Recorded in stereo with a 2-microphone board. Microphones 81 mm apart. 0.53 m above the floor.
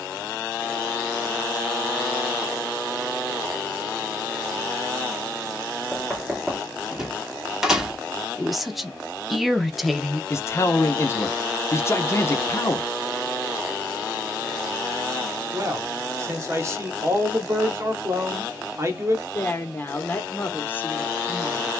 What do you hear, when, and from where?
5.9 s knocking: 5° right (ahead or behind), 1.2 m
8.4 s a woman speaking: centre (ahead or behind), 0.6 m
10.3 s a man speaking: 35° left (ahead or behind), 0.8 m
15.5 s a man speaking: 35° right (ahead or behind), 1.1 m
19.3 s a woman speaking: 25° left (ahead or behind), 1.0 m